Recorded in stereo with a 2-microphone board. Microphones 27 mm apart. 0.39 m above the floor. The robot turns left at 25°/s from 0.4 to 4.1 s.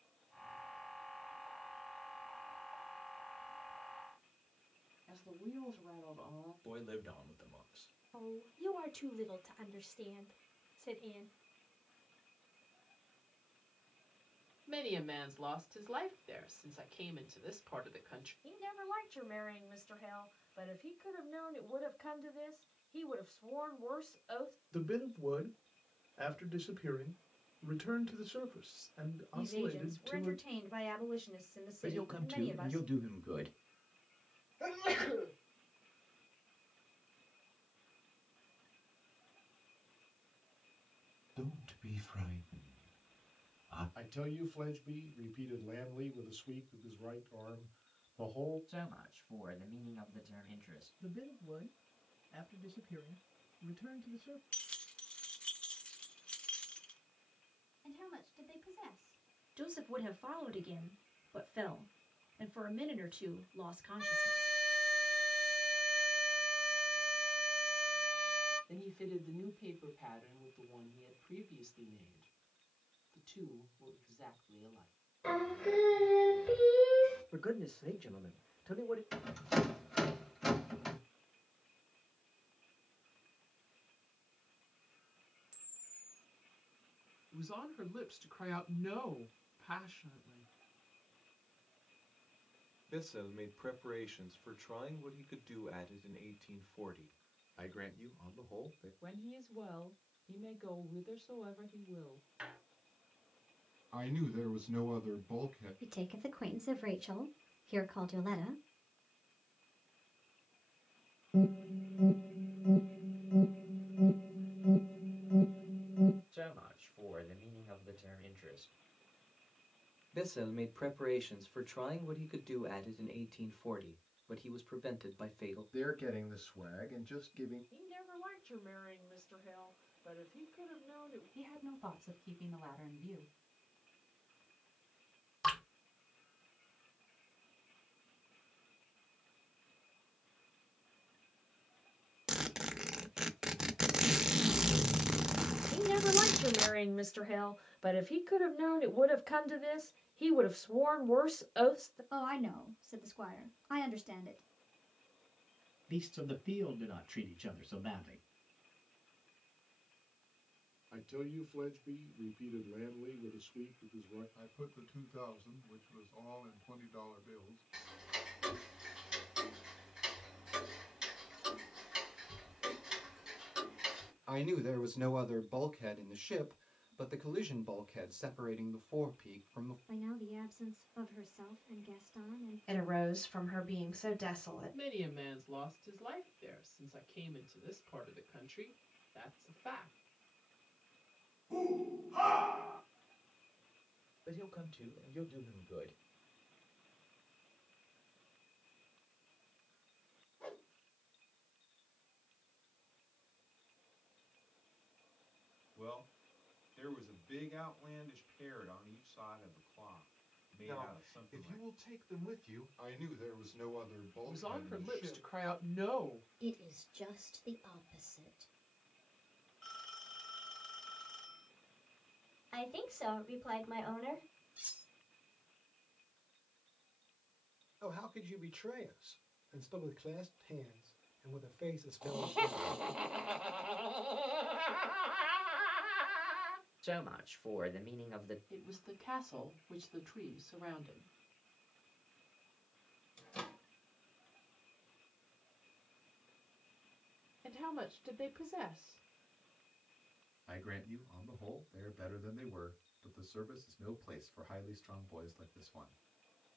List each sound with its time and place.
5.1 s a woman speaking: 15° right (ahead or behind), 2 m
6.6 s a man speaking: 20° left (ahead or behind), 1.4 m
8.1 s a woman speaking: 10° left (ahead or behind), 1.1 m
14.7 s a woman speaking: 30° right (ahead or behind), 1.0 m
18.4 s a woman speaking: 15° left (ahead or behind), 1.8 m
24.7 s a man speaking: 10° right (ahead or behind), 1.4 m
29.3 s a woman speaking: 5° right (ahead or behind), 2 m
31.8 s a man speaking: 40° right (ahead or behind), 1.2 m
34.6 s a sneeze: 20° left (ahead or behind), 2.5 m
41.4 s a man speaking: 10° right (ahead or behind), 2.5 m
44.0 s a man speaking: 5° left (ahead or behind), 2.5 m
48.7 s a man speaking: 15° right (ahead or behind), 2 m
51.0 s a man speaking: 15° right (ahead or behind), 2.5 m
54.5 s keys jangling: 45° left (ahead or behind), 0.7 m
57.8 s a woman speaking: 5° left (ahead or behind), 2 m
59.6 s a woman speaking: 45° right (ahead or behind), 1.1 m
64.0 s a violin: 5° right (ahead or behind), 1.9 m
68.7 s a woman speaking: 20° left (ahead or behind), 1.8 m
75.2 s singing: 25° left (ahead or behind), 1.8 m
77.3 s a man speaking: 25° left (ahead or behind), 0.9 m
79.1 s a rattle: 5° left (ahead or behind), 1.1 m
85.5 s a camera shutter: 25° right (ahead or behind), 1.4 m
87.3 s a woman speaking: centre (ahead or behind), 1.2 m
92.9 s a man speaking: centre (ahead or behind), 0.9 m
97.6 s a man speaking: 25° left (ahead or behind), 0.8 m
99.0 s a woman speaking: 10° left (ahead or behind), 0.9 m
102.4 s a squeak: 35° right (ahead or behind), 0.8 m
103.9 s a man speaking: 40° right (ahead or behind), 1.2 m
105.8 s a woman speaking: 15° right (ahead or behind), 1.0 m
111.3 s an alarm: 40° left (ahead or behind), 0.6 m
116.3 s a man speaking: 20° right (ahead or behind), 1.5 m
120.1 s a man speaking: 5° left (ahead or behind), 1.1 m
125.7 s a man speaking: 25° left (ahead or behind), 2.5 m
127.7 s a woman speaking: 25° left (ahead or behind), 1.3 m
131.3 s a woman speaking: 10° right (ahead or behind), 2.5 m
135.4 s dripping: 15° left (ahead or behind), 2 m
142.3 s a zipper: 15° right (ahead or behind), 0.5 m
145.7 s a woman speaking: 10° left (ahead or behind), 0.8 m
152.1 s a woman speaking: 20° right (ahead or behind), 0.8 m
155.9 s a man speaking: 25° right (ahead or behind), 1.7 m
160.9 s a man speaking: 15° right (ahead or behind), 0.8 m
164.3 s a man speaking: 50° left (ahead or behind), 1.5 m
167.7 s ticking: 25° right (ahead or behind), 1.8 m
174.3 s a man speaking: 30° right (ahead or behind), 1.2 m
179.9 s a woman speaking: 10° right (ahead or behind), 0.8 m
182.7 s a woman speaking: 35° left (ahead or behind), 1.7 m
184.7 s a woman speaking: 5° left (ahead or behind), 1.7 m
191.5 s a shout: 10° right (ahead or behind), 2.5 m
194.3 s a man speaking: 35° left (ahead or behind), 1.4 m
200.4 s a whoosh: 45° left (ahead or behind), 1.2 m
205.8 s a man speaking: 5° left (ahead or behind), 2.0 m
210.6 s a man speaking: 15° right (ahead or behind), 1.5 m
212.8 s a man speaking: 15° right (ahead or behind), 1.8 m
214.2 s a woman speaking: 15° left (ahead or behind), 1.2 m
216.4 s a woman speaking: 25° right (ahead or behind), 1.0 m
219.6 s a phone ringing: 20° left (ahead or behind), 1.7 m
222.5 s a woman speaking: centre (ahead or behind), 2 m
224.6 s cutlery clinking: 60° right (ahead or behind), 0.9 m
227.8 s a man speaking: 30° right (ahead or behind), 1.0 m
232.0 s laughter: 35° right (ahead or behind), 1.2 m
236.8 s a man speaking: centre (ahead or behind), 0.9 m
238.5 s a woman speaking: 15° right (ahead or behind), 2 m
243.2 s a microwave: 40° left (ahead or behind), 1.2 m
247.4 s a woman speaking: 30° right (ahead or behind), 1.0 m
250.5 s a man speaking: 15° right (ahead or behind), 2 m